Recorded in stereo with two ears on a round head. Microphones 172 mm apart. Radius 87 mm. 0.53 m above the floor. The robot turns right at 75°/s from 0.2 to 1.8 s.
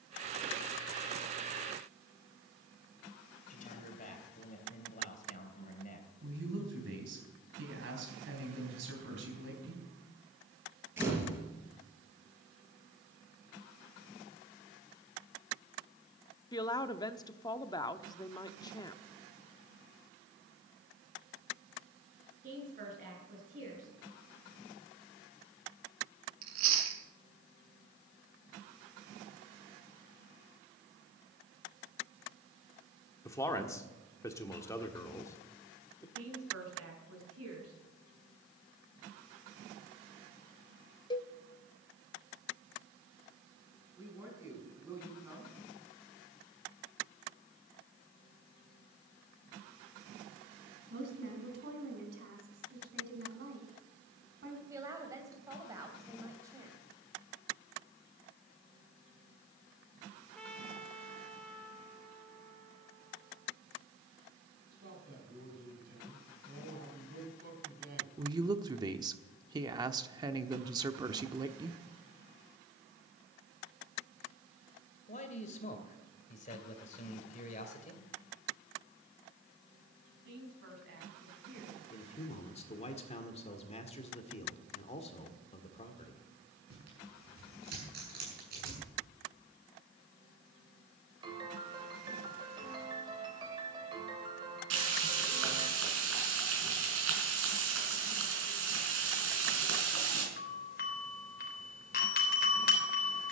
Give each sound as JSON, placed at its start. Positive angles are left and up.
{"t": 3.5, "sound": "a man speaking", "side_deg": 45, "distance_m": 3.0}
{"t": 6.2, "sound": "a woman speaking", "side_deg": -65, "distance_m": 4.0}
{"t": 11.0, "sound": "a camera shutter", "side_deg": -15, "distance_m": 5.5}
{"t": 16.5, "sound": "a woman speaking", "side_deg": 20, "distance_m": 0.7}
{"t": 22.4, "sound": "a woman speaking", "side_deg": -40, "distance_m": 6.5}
{"t": 26.4, "sound": "chewing", "side_deg": -85, "distance_m": 3.5}
{"t": 33.2, "sound": "a man speaking", "side_deg": 15, "distance_m": 1.3}
{"t": 36.1, "sound": "a woman speaking", "side_deg": -75, "distance_m": 6.5}
{"t": 41.1, "sound": "a cowbell", "side_deg": 25, "distance_m": 0.6}
{"t": 44.0, "sound": "a man speaking", "side_deg": -15, "distance_m": 5.5}
{"t": 50.9, "sound": "a woman speaking", "side_deg": -50, "distance_m": 4.5}
{"t": 54.7, "sound": "a woman speaking", "side_deg": -15, "distance_m": 3.5}
{"t": 60.4, "sound": "a trumpet", "side_deg": 5, "distance_m": 1.8}
{"t": 64.7, "sound": "a man speaking", "side_deg": -50, "distance_m": 5.0}
{"t": 68.2, "sound": "a woman speaking", "side_deg": -20, "distance_m": 0.9}
{"t": 75.1, "sound": "a man speaking", "side_deg": 35, "distance_m": 2.0}
{"t": 80.2, "sound": "a woman speaking", "side_deg": -65, "distance_m": 5.5}
{"t": 81.9, "sound": "a man speaking", "side_deg": 35, "distance_m": 1.8}
{"t": 86.7, "sound": "tearing paper", "side_deg": -50, "distance_m": 7.5}
{"t": 91.2, "sound": "a piano", "side_deg": -25, "distance_m": 2.5}
{"t": 94.7, "sound": "frying", "side_deg": -85, "distance_m": 5.0}
{"t": 100.4, "sound": "a doorbell", "side_deg": 55, "distance_m": 3.0}